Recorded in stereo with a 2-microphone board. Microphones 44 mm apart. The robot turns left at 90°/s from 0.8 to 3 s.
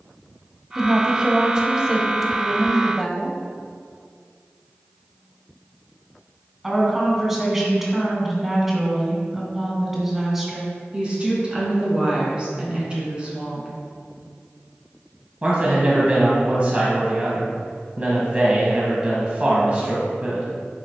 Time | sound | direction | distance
0.8 | a woman speaking | 10° right (ahead or behind) | 0.9 m
6.6 | a woman speaking | 10° right (ahead or behind) | 2.0 m
10.9 | a woman speaking | 20° right (ahead or behind) | 2.5 m
15.4 | a man speaking | 30° right (ahead or behind) | 1.3 m